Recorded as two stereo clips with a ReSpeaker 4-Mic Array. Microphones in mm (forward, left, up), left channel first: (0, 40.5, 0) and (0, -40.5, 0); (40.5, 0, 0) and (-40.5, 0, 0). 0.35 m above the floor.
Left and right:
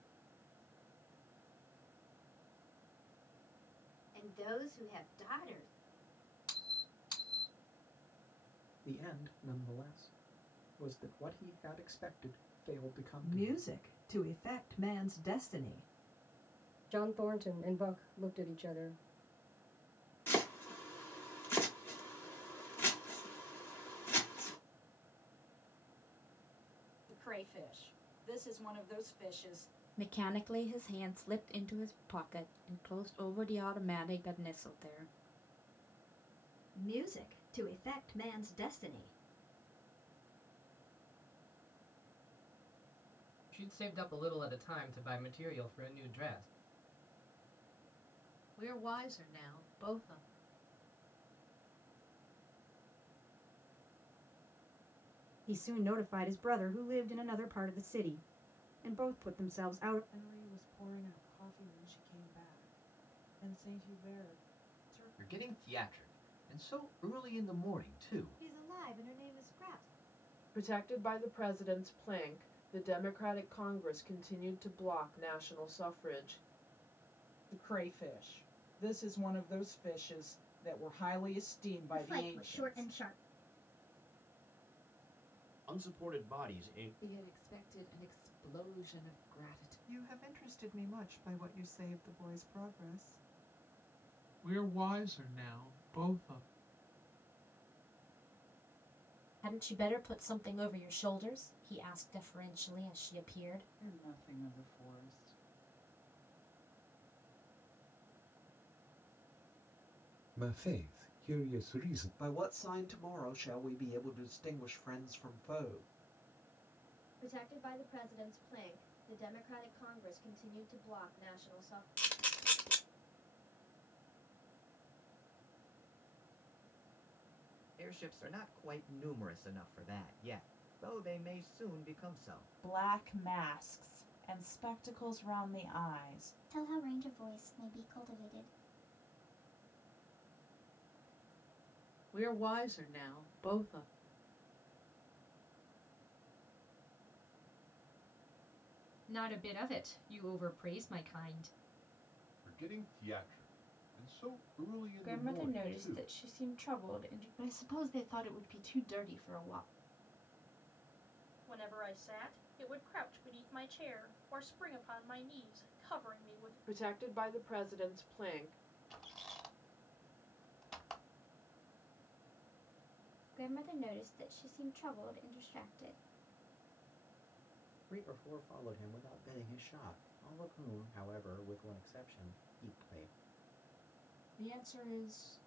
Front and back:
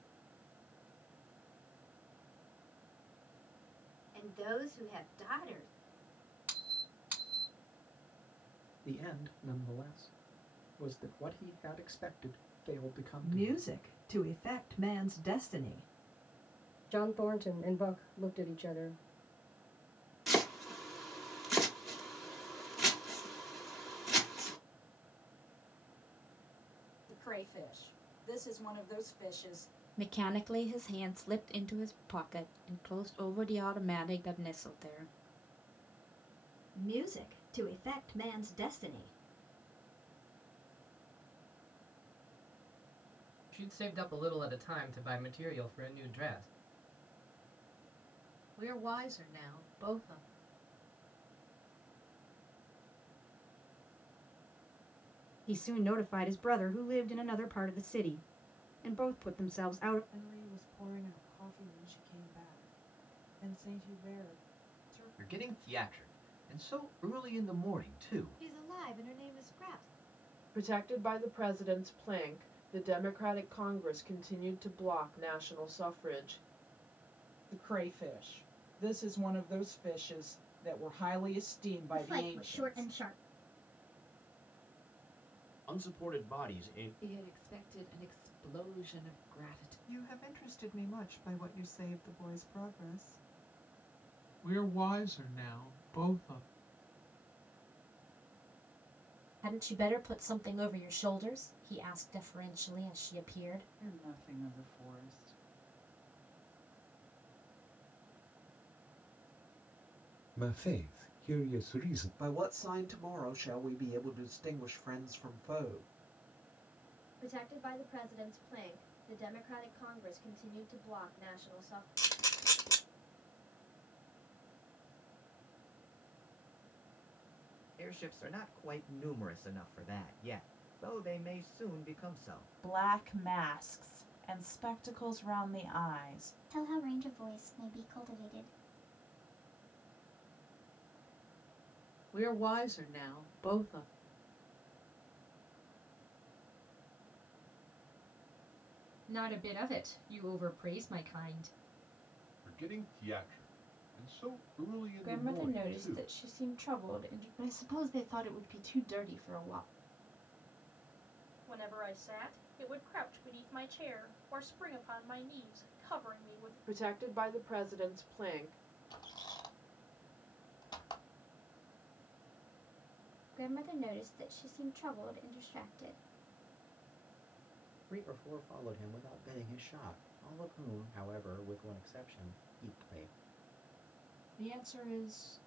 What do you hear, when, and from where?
4.1 s a woman speaking: 110° left, 3 m
6.5 s a squeak: 115° left, 2 m
8.8 s a man speaking: 65° left, 1.1 m
13.2 s a woman speaking: 70° left, 1.8 m
16.9 s a woman speaking: 35° right, 0.8 m
20.3 s chopping: 90° left, 1.2 m
27.1 s a woman speaking: 10° left, 1.4 m
30.0 s a woman speaking: 65° left, 0.9 m
36.8 s a woman speaking: 140° left, 2.5 m
43.5 s a man speaking: 135° left, 2.5 m
48.6 s a woman speaking: 155° left, 1.6 m
55.5 s a woman speaking: 65° right, 1.0 m
60.1 s a woman speaking: 120° left, 2.5 m
65.2 s a man speaking: 105° left, 2.0 m
68.4 s a woman speaking: 110° right, 1.4 m
70.5 s a woman speaking: 130° left, 1.3 m
77.5 s a woman speaking: 120° left, 1.5 m
81.9 s a woman speaking: 140° left, 3 m
85.7 s a man speaking: 45° right, 0.9 m
87.0 s a woman speaking: 65° left, 1.2 m
89.9 s a woman speaking: 40° right, 0.9 m
94.4 s a woman speaking: 20° right, 1.1 m
99.4 s a woman speaking: 140° left, 2 m
103.8 s a woman speaking: 100° left, 1.4 m
110.4 s a man speaking: 55° right, 0.8 m
112.2 s a woman speaking: 150° left, 1.9 m
117.2 s a woman speaking: 120° left, 2.5 m
122.0 s a camera shutter: 25° left, 1.0 m
127.8 s a man speaking: 35° right, 1.3 m
132.6 s a woman speaking: 80° left, 1.5 m
136.5 s a woman speaking: 105° left, 2.5 m
142.1 s a woman speaking: 40° left, 1.0 m
149.1 s a woman speaking: 165° left, 1.1 m
152.4 s a man speaking: 125° left, 2 m
155.0 s a woman speaking: 160° left, 1.1 m
157.4 s a woman speaking: 145° left, 1.9 m
161.5 s a woman speaking: 160° left, 1.4 m
166.7 s a woman speaking: 160° left, 0.9 m
168.9 s a squeak: 5° left, 0.7 m
173.4 s a woman speaking: 140° left, 1.9 m
177.9 s a man speaking: 120° left, 0.9 m
184.4 s a woman speaking: 100° left, 2.5 m